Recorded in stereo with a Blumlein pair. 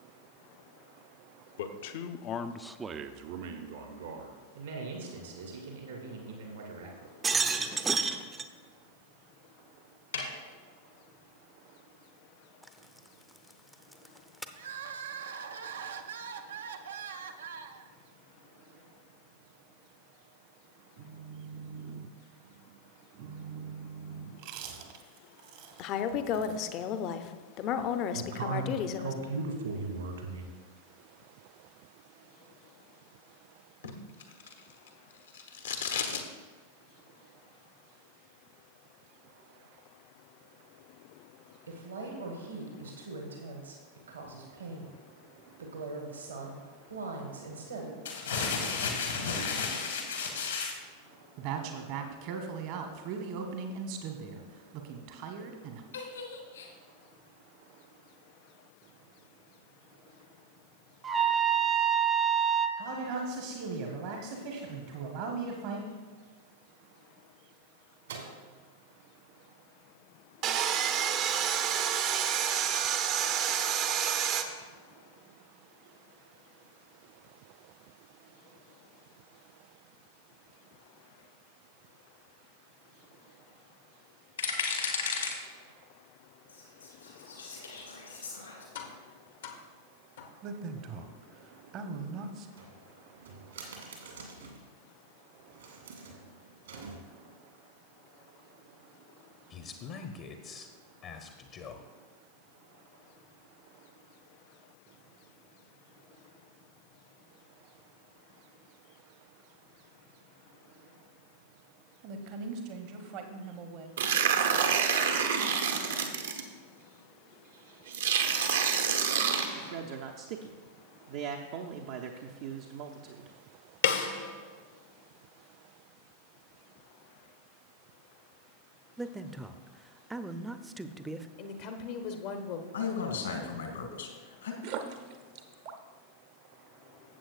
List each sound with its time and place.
1.6 s a man speaking: 60° left, 0.9 m; by 4.3 s 70° right, 1.3 m
4.5 s a man speaking: 65° right, 1.9 m
7.2 s a rattle: 15° right, 0.6 m
10.1 s a snare drum: 70° left, 1.9 m
12.6 s frying: 5° left, 0.6 m
14.6 s crying: 65° right, 0.6 m
21.0 s a phone buzzing: 45° right, 0.7 m
24.3 s chewing: 50° right, 1.1 m
25.8 s a woman speaking: 40° left, 0.7 m
28.1 s a man speaking: 65° right, 1.8 m
33.8 s tape being pulled: 65° left, 1.0 m
41.7 s a woman speaking: 70° right, 1.6 m
48.0 s crumpling: 70° left, 1.6 m
51.4 s a woman speaking: 45° right, 1.1 m
55.9 s a giggle: 70° left, 1.9 m
61.0 s a trumpet: 20° right, 0.8 m
62.8 s a man speaking: 45° right, 1.1 m
68.1 s a microwave: 65° right, 1.7 m
70.4 s sawing: 35° right, 0.7 m
84.4 s a rattle: 70° left, 1.8 m
86.5 s whispering: 70° left, 2 m
88.8 s tapping: 60° left, 1.0 m
90.4 s a man speaking: 35° right, 0.9 m
92.6 s a cupboard door: 65° right, 1.9 m
99.5 s a man speaking: 35° left, 0.8 m
112.0 s a woman speaking: 40° right, 1.0 m
114.0 s tearing paper: 65° right, 1.0 m
119.6 s a man speaking: 45° right, 0.6 m
123.8 s a snare drum: 65° left, 1.1 m
129.0 s a man speaking: 10° right, 0.6 m
131.4 s a woman speaking: 50° left, 0.9 m
132.7 s a man speaking: 70° left, 1.8 m
134.6 s a splash: 50° right, 0.9 m